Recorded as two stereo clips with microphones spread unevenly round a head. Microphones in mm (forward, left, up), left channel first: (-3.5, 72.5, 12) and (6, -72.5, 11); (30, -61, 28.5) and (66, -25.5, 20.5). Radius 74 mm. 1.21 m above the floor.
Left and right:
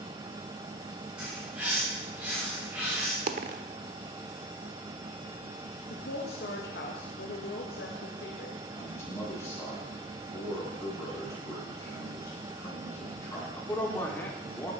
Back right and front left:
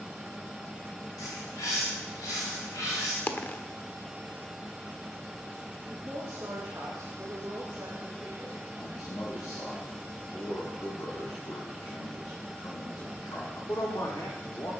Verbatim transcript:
The cold storage house where the world's central figure and his mother's son, the war of good brothers versus Chinese, permanently triumphed. Put up my hand.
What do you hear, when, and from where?
1.2 s a bird: 170° right, 8.5 m
3.3 s a dropped coin: 100° right, 1.1 m
5.9 s a woman speaking: 110° left, 2 m
8.8 s a man speaking: 165° left, 10 m
13.6 s a man speaking: 170° left, 3.5 m